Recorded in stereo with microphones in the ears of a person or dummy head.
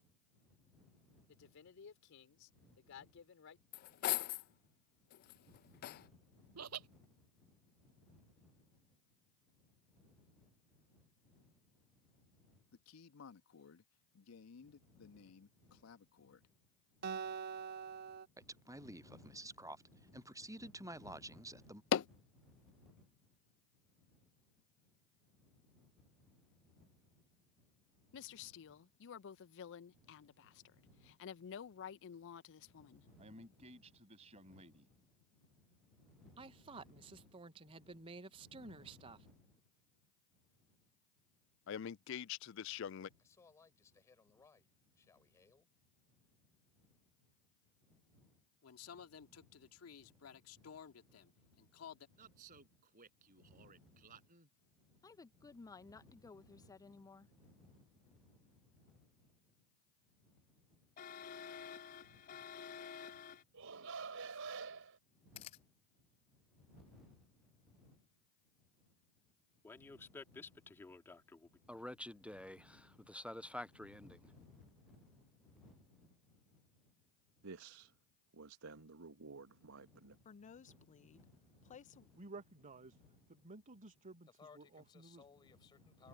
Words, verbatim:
the divinity of kings, the God-given right... The keyed monochord gained the name clavichord. I took my leave of Missus Croft and proceeded to my lodgings at the... Mister Steele, you are both a villain and a bastard, and have no right in law to this woman. I am engaged to this young lady. I thought Missus Thornton had been made of sterner stuff. I am engaged to this young lady. I saw a light just ahead on the right. Shall we hail? When some of them took to the trees, Braddock stormed at them and called them... Not so quick, you horrid glutton. I have a good mind not to go with her set anymore. When do you expect this particular doctor will be? A wretched day, with a satisfactory ending. This was then the reward of my benevolence. For nosebleed, place a... We recognize that mental disturbances were often... Authority consists solely of certain powers.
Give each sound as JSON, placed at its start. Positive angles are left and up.
{"t": 1.3, "sound": "a man speaking", "side_deg": 85}
{"t": 3.7, "sound": "cutlery clinking", "side_deg": 45}
{"t": 6.6, "sound": "laughter", "side_deg": -75}
{"t": 12.7, "sound": "a man speaking", "side_deg": 85}
{"t": 17.0, "sound": "a guitar", "side_deg": -50}
{"t": 18.4, "sound": "a man speaking", "side_deg": -10}
{"t": 21.9, "sound": "hammering", "side_deg": 60}
{"t": 28.1, "sound": "a woman speaking", "side_deg": 60}
{"t": 33.2, "sound": "a man speaking", "side_deg": -45}
{"t": 36.4, "sound": "a woman speaking", "side_deg": -40}
{"t": 41.7, "sound": "a man speaking", "side_deg": 75}
{"t": 43.2, "sound": "a man speaking", "side_deg": 10}
{"t": 48.6, "sound": "a man speaking", "side_deg": 80}
{"t": 52.2, "sound": "a man speaking", "side_deg": -55}
{"t": 55.0, "sound": "a woman speaking", "side_deg": 30}
{"t": 61.0, "sound": "a buzzer", "side_deg": 40}
{"t": 63.5, "sound": "a shout", "side_deg": -65}
{"t": 65.3, "sound": "a camera shutter", "side_deg": 30}
{"t": 69.6, "sound": "a man speaking", "side_deg": 5}
{"t": 71.7, "sound": "a man speaking", "side_deg": 5}
{"t": 77.4, "sound": "a man speaking", "side_deg": -65}
{"t": 80.2, "sound": "a woman speaking", "side_deg": 50}
{"t": 82.2, "sound": "a man speaking", "side_deg": -30}
{"t": 84.3, "sound": "a man speaking", "side_deg": 15}